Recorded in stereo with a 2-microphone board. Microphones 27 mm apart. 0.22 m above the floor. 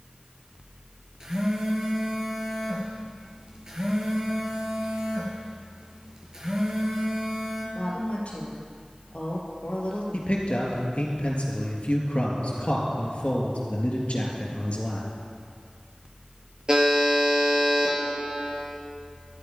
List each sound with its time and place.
1.2 s a phone buzzing: 25° right (ahead or behind), 3.5 m
7.8 s a woman speaking: 55° left (ahead or behind), 4.5 m
10.1 s a man speaking: 50° left (ahead or behind), 3.5 m
16.7 s a buzzer: 30° right (ahead or behind), 4 m